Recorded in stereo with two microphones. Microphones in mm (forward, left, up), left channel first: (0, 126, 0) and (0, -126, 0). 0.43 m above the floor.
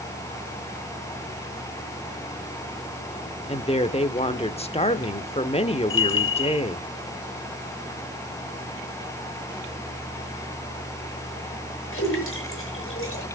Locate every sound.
3.5 s a woman speaking: 25° left (ahead or behind), 0.9 m
5.9 s a bell: 55° left (ahead or behind), 1.1 m
11.9 s a splash: 60° left (ahead or behind), 5 m